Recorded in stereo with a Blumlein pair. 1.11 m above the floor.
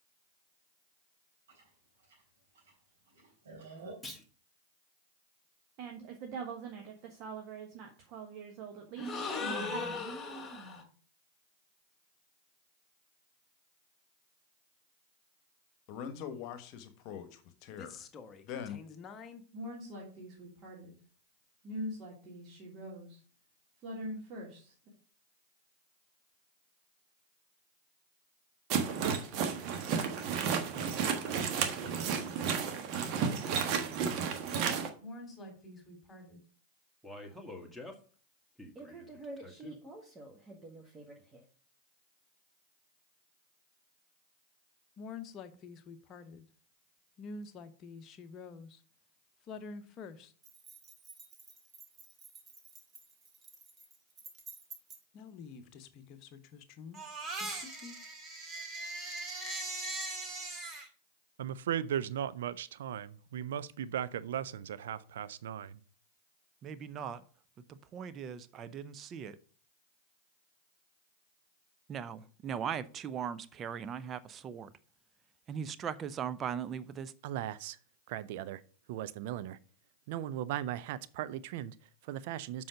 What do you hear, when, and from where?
1.5 s chewing: 65° right, 3.5 m
4.0 s a clunk: straight ahead, 1.9 m
5.8 s a woman speaking: 40° right, 1.4 m
9.0 s a gasp: 15° left, 2.5 m
15.9 s a man speaking: 40° left, 1.3 m
17.8 s a man speaking: 25° left, 1.3 m
19.5 s a woman speaking: 35° right, 3 m
28.7 s a rattle: 40° right, 1.3 m
35.0 s a woman speaking: 15° left, 3 m
37.0 s a man speaking: straight ahead, 1.9 m
38.8 s a woman speaking: 15° right, 1.6 m
45.0 s a woman speaking: 30° left, 1.0 m
50.4 s keys jangling: 25° right, 2.5 m
55.1 s a woman speaking: 40° left, 1.1 m
56.9 s a baby crying: 25° right, 2.5 m
61.4 s a man speaking: 60° right, 0.5 m
66.6 s a man speaking: 30° right, 0.7 m
71.9 s a woman speaking: 25° right, 0.6 m
77.2 s a man speaking: 50° right, 0.5 m